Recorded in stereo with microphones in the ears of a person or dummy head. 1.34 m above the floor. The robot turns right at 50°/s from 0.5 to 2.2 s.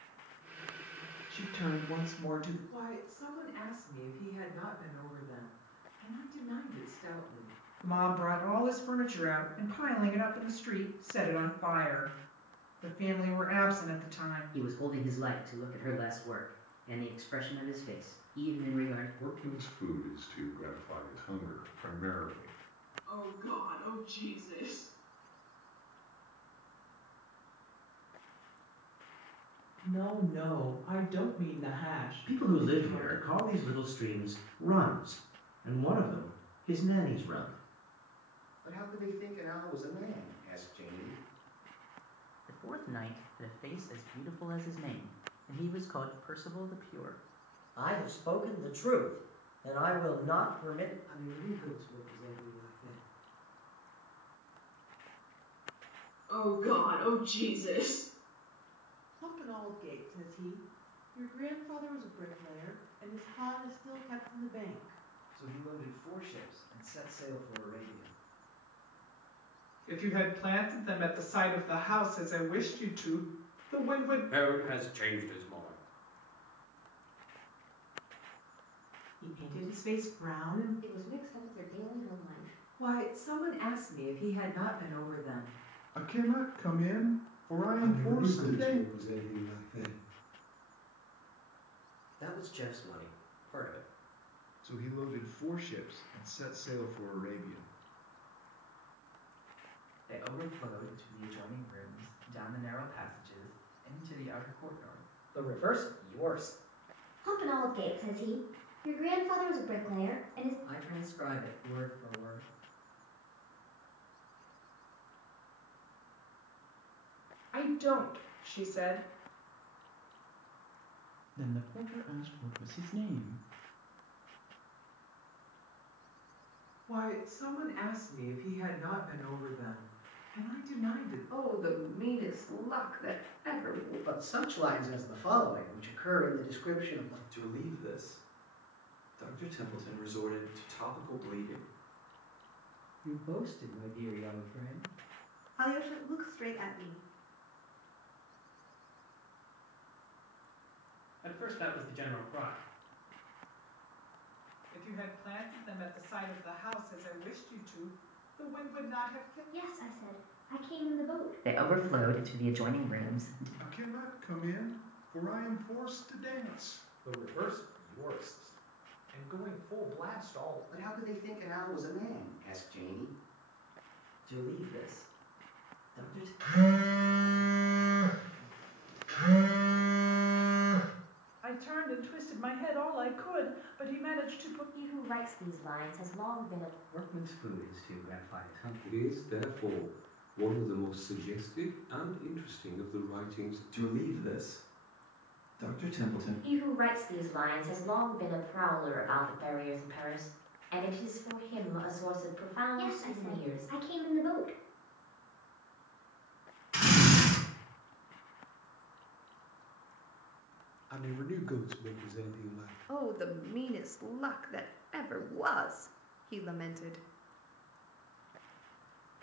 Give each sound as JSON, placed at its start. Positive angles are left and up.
{"t": 1.3, "sound": "a woman speaking", "azimuth_deg": 5, "distance_m": 0.9}
{"t": 2.7, "sound": "a woman speaking", "side_deg": 85, "distance_m": 2.5}
{"t": 7.8, "sound": "a woman speaking", "side_deg": 45, "distance_m": 0.9}
{"t": 14.5, "sound": "a man speaking", "side_deg": 80, "distance_m": 1.1}
{"t": 19.2, "sound": "a man speaking", "side_deg": 40, "distance_m": 0.9}
{"t": 23.1, "sound": "a woman speaking", "side_deg": 75, "distance_m": 1.4}
{"t": 29.8, "sound": "a woman speaking", "side_deg": 10, "distance_m": 1.1}
{"t": 32.3, "sound": "a man speaking", "side_deg": 80, "distance_m": 0.8}
{"t": 38.6, "sound": "a man speaking", "side_deg": 85, "distance_m": 2.0}
{"t": 42.5, "sound": "a man speaking", "side_deg": 15, "distance_m": 0.5}
{"t": 47.8, "sound": "a man speaking", "side_deg": 25, "distance_m": 1.2}
{"t": 51.1, "sound": "a man speaking", "side_deg": 65, "distance_m": 2.0}
{"t": 56.3, "sound": "a woman speaking", "side_deg": 25, "distance_m": 1.2}
{"t": 59.2, "sound": "a woman speaking", "side_deg": -20, "distance_m": 0.7}
{"t": 65.3, "sound": "a man speaking", "side_deg": 70, "distance_m": 1.2}
{"t": 69.9, "sound": "a woman speaking", "side_deg": 70, "distance_m": 2.0}
{"t": 74.3, "sound": "a man speaking", "side_deg": 5, "distance_m": 0.8}
{"t": 79.2, "sound": "a woman speaking", "side_deg": 90, "distance_m": 1.4}
{"t": 80.8, "sound": "a woman speaking", "side_deg": 50, "distance_m": 1.2}
{"t": 82.8, "sound": "a woman speaking", "side_deg": 80, "distance_m": 1.9}
{"t": 86.0, "sound": "a man speaking", "side_deg": 15, "distance_m": 0.6}
{"t": 87.8, "sound": "a man speaking", "side_deg": 80, "distance_m": 2.5}
{"t": 92.2, "sound": "a man speaking", "side_deg": 25, "distance_m": 1.0}
{"t": 94.6, "sound": "a man speaking", "side_deg": 60, "distance_m": 0.6}
{"t": 100.1, "sound": "a man speaking", "side_deg": 80, "distance_m": 1.7}
{"t": 105.3, "sound": "a man speaking", "side_deg": 75, "distance_m": 2.0}
{"t": 107.2, "sound": "a woman speaking", "side_deg": -30, "distance_m": 1.1}
{"t": 110.6, "sound": "a man speaking", "side_deg": 75, "distance_m": 2.0}
{"t": 117.5, "sound": "a woman speaking", "side_deg": 65, "distance_m": 1.1}
{"t": 121.4, "sound": "a woman speaking", "side_deg": -30, "distance_m": 0.6}
{"t": 126.9, "sound": "a woman speaking", "side_deg": 70, "distance_m": 1.6}
{"t": 131.3, "sound": "a woman speaking", "side_deg": 80, "distance_m": 1.6}
{"t": 134.1, "sound": "a man speaking", "side_deg": 80, "distance_m": 1.6}
{"t": 137.3, "sound": "a man speaking", "side_deg": 55, "distance_m": 1.7}
{"t": 143.0, "sound": "a man speaking", "side_deg": -25, "distance_m": 1.2}
{"t": 145.6, "sound": "a woman speaking", "side_deg": 80, "distance_m": 2.5}
{"t": 151.2, "sound": "a man speaking", "side_deg": 30, "distance_m": 0.9}
{"t": 154.7, "sound": "a woman speaking", "side_deg": 75, "distance_m": 2.0}
{"t": 159.5, "sound": "a woman speaking", "side_deg": 80, "distance_m": 1.4}
{"t": 161.4, "sound": "a man speaking", "side_deg": -40, "distance_m": 0.7}
{"t": 163.6, "sound": "a man speaking", "side_deg": 55, "distance_m": 0.8}
{"t": 167.1, "sound": "a man speaking", "side_deg": -30, "distance_m": 0.9}
{"t": 170.7, "sound": "a man speaking", "side_deg": 75, "distance_m": 1.6}
{"t": 174.3, "sound": "a man speaking", "side_deg": 60, "distance_m": 1.2}
{"t": 176.4, "sound": "a phone buzzing", "side_deg": -50, "distance_m": 0.8}
{"t": 181.4, "sound": "a woman speaking", "side_deg": -10, "distance_m": 1.0}
{"t": 184.7, "sound": "a woman speaking", "side_deg": 10, "distance_m": 1.2}
{"t": 186.9, "sound": "a man speaking", "side_deg": 90, "distance_m": 0.7}
{"t": 188.8, "sound": "a man speaking", "side_deg": 60, "distance_m": 1.3}
{"t": 193.7, "sound": "a man speaking", "side_deg": 40, "distance_m": 2.0}
{"t": 196.4, "sound": "a woman speaking", "side_deg": 85, "distance_m": 1.8}
{"t": 202.8, "sound": "a woman speaking", "side_deg": 70, "distance_m": 1.5}
{"t": 206.7, "sound": "a drill", "side_deg": 70, "distance_m": 2.5}
{"t": 210.9, "sound": "a man speaking", "side_deg": 5, "distance_m": 0.7}
{"t": 212.9, "sound": "a woman speaking", "side_deg": 0, "distance_m": 0.5}